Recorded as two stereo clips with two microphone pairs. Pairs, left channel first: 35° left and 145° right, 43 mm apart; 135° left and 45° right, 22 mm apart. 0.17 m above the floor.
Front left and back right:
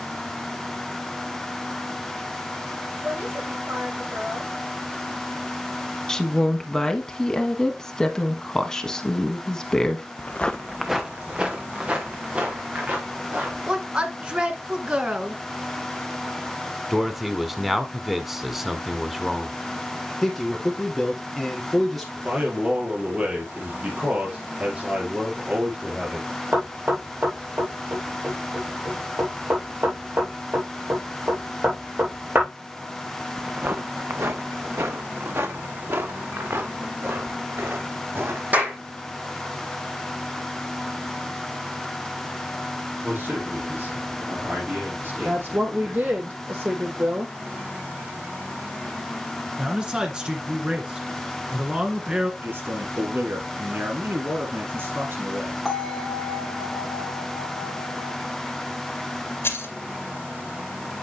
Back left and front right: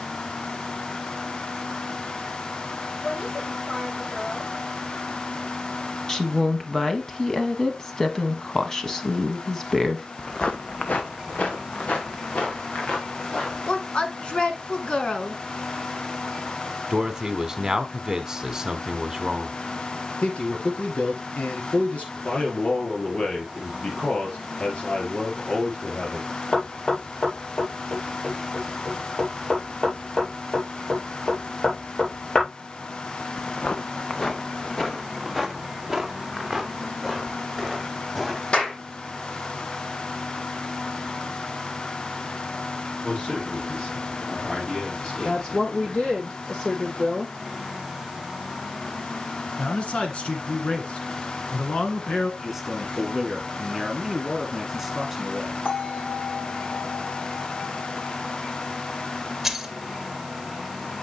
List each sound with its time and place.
3.0 s a woman speaking: straight behind, 7.5 m
6.1 s a woman speaking: 95° left, 1.2 m
10.2 s footsteps: 75° left, 0.7 m; by 13.6 s 165° left, 4.5 m
13.7 s a woman speaking: 165° left, 1.5 m
16.9 s a man speaking: 70° right, 1.1 m
20.2 s a man speaking: 125° left, 3.5 m
22.1 s a man speaking: 165° left, 4 m
26.5 s knocking: 175° right, 4.5 m
33.4 s footsteps: 165° left, 0.8 m; by 38.4 s 130° right, 3.5 m
38.5 s a clap: 175° left, 6.5 m
43.0 s a man speaking: 170° right, 7 m
45.2 s a woman speaking: straight behind, 6.5 m
49.6 s a man speaking: 155° left, 1.7 m
52.4 s a man speaking: 125° right, 4 m
55.6 s a bell: 125° left, 5 m
59.4 s keys jangling: 35° left, 2.5 m